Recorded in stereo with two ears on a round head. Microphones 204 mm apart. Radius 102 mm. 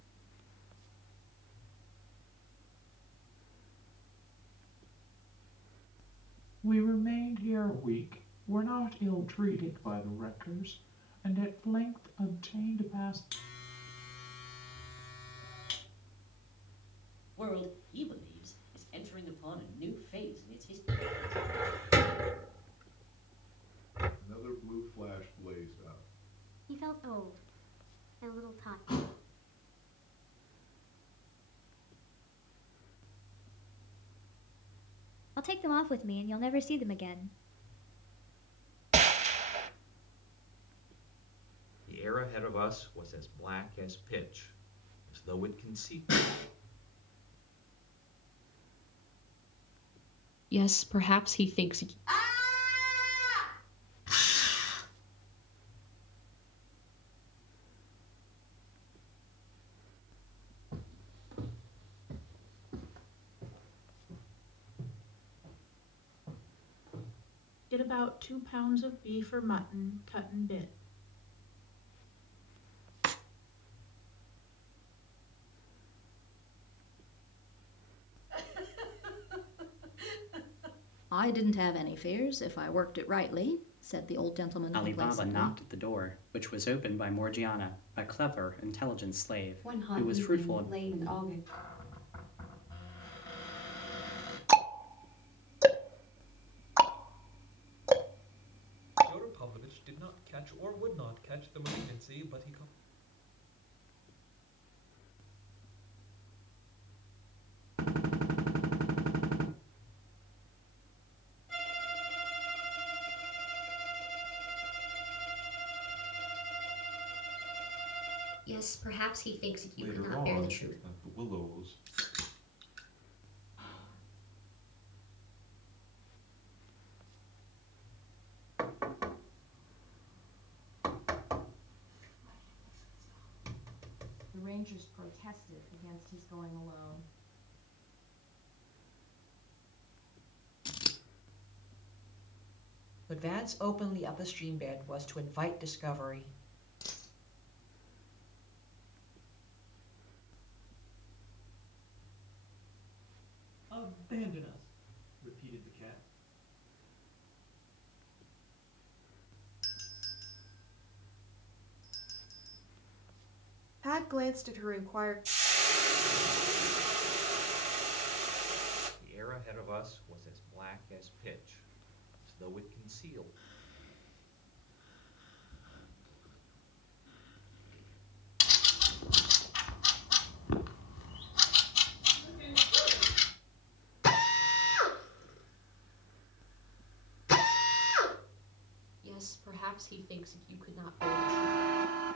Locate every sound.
6.6 s a woman speaking: 15° left (ahead or behind), 6 m
13.3 s a buzzer: 55° left (ahead or behind), 2.5 m
17.4 s a man speaking: 35° left (ahead or behind), 5 m
20.9 s a cupboard door: 15° right (ahead or behind), 0.7 m
24.2 s a man speaking: 15° left (ahead or behind), 4.5 m
26.7 s a woman speaking: 65° right (ahead or behind), 1.6 m
28.9 s a thud: 25° left (ahead or behind), 3.5 m
35.4 s a woman speaking: 35° left (ahead or behind), 0.8 m
38.9 s a gunshot: 30° right (ahead or behind), 0.6 m
41.9 s a man speaking: 65° left (ahead or behind), 1.9 m
46.1 s a snare drum: 75° left (ahead or behind), 4 m
50.5 s a woman speaking: 30° left (ahead or behind), 0.7 m
52.1 s a scream: 5° left (ahead or behind), 6.5 m
54.1 s a drill: 70° left (ahead or behind), 3 m
60.7 s footsteps: 45° right (ahead or behind), 1.3 m; by 67.3 s 20° right (ahead or behind), 4 m
67.7 s a woman speaking: 65° left (ahead or behind), 2 m
73.0 s a drawer: 55° right (ahead or behind), 0.8 m
78.3 s a giggle: 55° right (ahead or behind), 3.5 m
81.1 s a woman speaking: 55° left (ahead or behind), 0.9 m
84.7 s a man speaking: 45° left (ahead or behind), 1.5 m
89.6 s a woman speaking: 5° right (ahead or behind), 6 m
91.5 s a cupboard door: 15° left (ahead or behind), 7 m
94.5 s ticking: 10° right (ahead or behind), 1.1 m
99.1 s a man speaking: 55° right (ahead or behind), 2.5 m
101.7 s a gunshot: 5° right (ahead or behind), 3 m
107.8 s a gunshot: 70° right (ahead or behind), 1.6 m
111.5 s a violin: centre (ahead or behind), 6 m
118.5 s a woman speaking: 75° left (ahead or behind), 4.5 m
119.8 s a man speaking: 30° right (ahead or behind), 3.5 m
121.9 s a crack: 55° right (ahead or behind), 4 m
123.6 s whispering: 20° left (ahead or behind), 6.5 m
128.6 s knocking: 15° right (ahead or behind), 1.0 m
134.3 s a woman speaking: 25° right (ahead or behind), 5 m
140.7 s scissors: 20° left (ahead or behind), 0.8 m
143.1 s a woman speaking: centre (ahead or behind), 2.5 m
146.8 s a dropped coin: 15° left (ahead or behind), 2.5 m
153.7 s a man speaking: 35° right (ahead or behind), 4 m
159.6 s a doorbell: 15° left (ahead or behind), 2.5 m
163.8 s a woman speaking: 10° right (ahead or behind), 1.8 m
165.2 s frying: 35° right (ahead or behind), 2.5 m
169.0 s a man speaking: 45° right (ahead or behind), 2 m
173.4 s whispering: 75° left (ahead or behind), 4 m
178.4 s a bird: 70° left (ahead or behind), 1.7 m
184.0 s a drill: 55° left (ahead or behind), 3.5 m
189.0 s a woman speaking: 20° right (ahead or behind), 3 m
191.0 s a buzzer: 50° right (ahead or behind), 1.2 m